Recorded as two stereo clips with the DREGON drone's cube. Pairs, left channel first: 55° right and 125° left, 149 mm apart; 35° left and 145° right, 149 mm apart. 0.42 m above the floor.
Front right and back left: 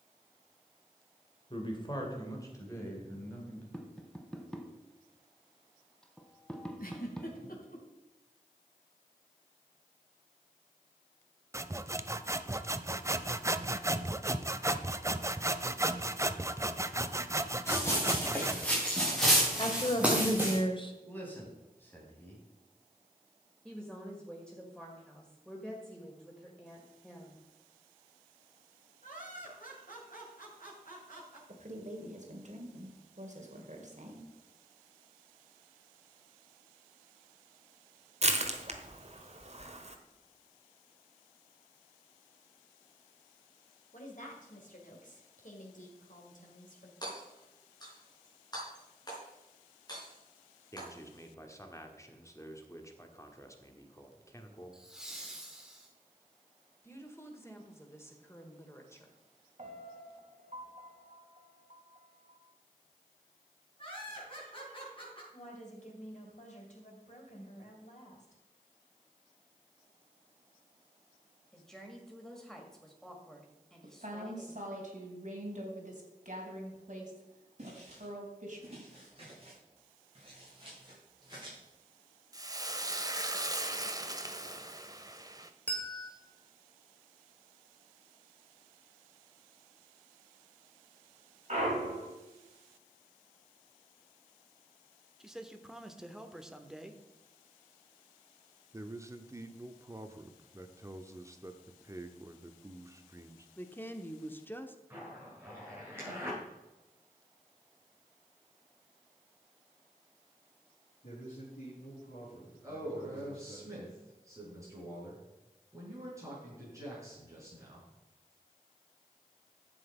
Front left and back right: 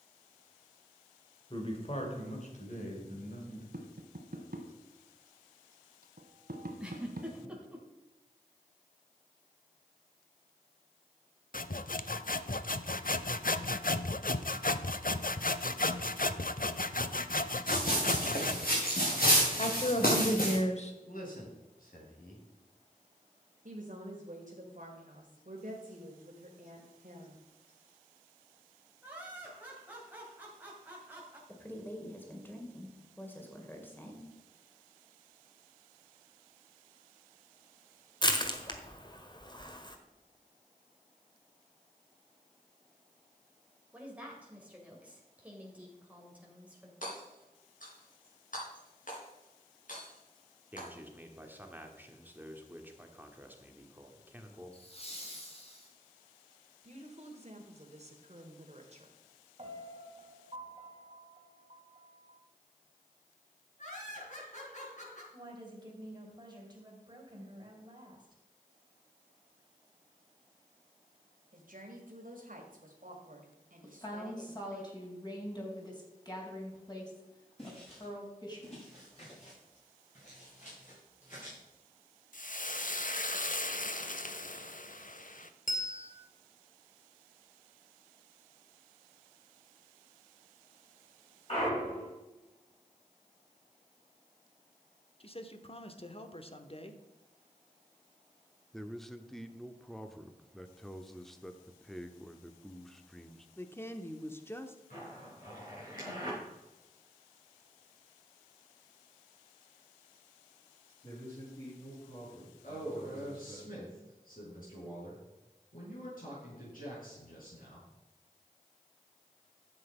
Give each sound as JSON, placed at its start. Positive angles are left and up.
{"t": 1.5, "sound": "a man speaking", "azimuth_deg": -10, "distance_m": 2.0}
{"t": 3.7, "sound": "tapping", "azimuth_deg": -140, "distance_m": 1.1}
{"t": 6.8, "sound": "a giggle", "azimuth_deg": -65, "distance_m": 2.0}
{"t": 11.5, "sound": "sawing", "azimuth_deg": 55, "distance_m": 0.5}
{"t": 17.7, "sound": "running footsteps", "azimuth_deg": 20, "distance_m": 6.0}
{"t": 19.6, "sound": "a woman speaking", "azimuth_deg": 0, "distance_m": 1.6}
{"t": 21.0, "sound": "a man speaking", "azimuth_deg": 20, "distance_m": 4.5}
{"t": 23.6, "sound": "a woman speaking", "azimuth_deg": -140, "distance_m": 1.7}
{"t": 29.0, "sound": "laughter", "azimuth_deg": -65, "distance_m": 2.5}
{"t": 31.5, "sound": "a woman speaking", "azimuth_deg": 110, "distance_m": 2.0}
{"t": 38.2, "sound": "crushing", "azimuth_deg": 90, "distance_m": 1.3}
{"t": 43.9, "sound": "a woman speaking", "azimuth_deg": -65, "distance_m": 2.0}
{"t": 47.0, "sound": "hammering", "azimuth_deg": 10, "distance_m": 4.0}
{"t": 50.7, "sound": "a man speaking", "azimuth_deg": -90, "distance_m": 1.3}
{"t": 54.7, "sound": "laughter", "azimuth_deg": 40, "distance_m": 1.1}
{"t": 56.8, "sound": "a woman speaking", "azimuth_deg": -125, "distance_m": 1.9}
{"t": 59.6, "sound": "a piano", "azimuth_deg": 165, "distance_m": 1.8}
{"t": 63.8, "sound": "laughter", "azimuth_deg": 0, "distance_m": 5.0}
{"t": 65.3, "sound": "a woman speaking", "azimuth_deg": -90, "distance_m": 3.5}
{"t": 71.5, "sound": "a woman speaking", "azimuth_deg": -140, "distance_m": 1.7}
{"t": 73.8, "sound": "a woman speaking", "azimuth_deg": 95, "distance_m": 3.5}
{"t": 77.6, "sound": "footsteps", "azimuth_deg": 85, "distance_m": 7.0}
{"t": 82.3, "sound": "frying", "azimuth_deg": 60, "distance_m": 0.8}
{"t": 85.7, "sound": "a bell", "azimuth_deg": 25, "distance_m": 1.9}
{"t": 91.5, "sound": "a clunk", "azimuth_deg": 85, "distance_m": 6.0}
{"t": 95.2, "sound": "a man speaking", "azimuth_deg": 40, "distance_m": 0.9}
{"t": 98.7, "sound": "a man speaking", "azimuth_deg": 120, "distance_m": 0.8}
{"t": 103.6, "sound": "a woman speaking", "azimuth_deg": -5, "distance_m": 0.8}
{"t": 104.9, "sound": "a zipper", "azimuth_deg": 50, "distance_m": 6.5}
{"t": 111.0, "sound": "a man speaking", "azimuth_deg": -30, "distance_m": 5.5}
{"t": 112.6, "sound": "a man speaking", "azimuth_deg": 55, "distance_m": 6.0}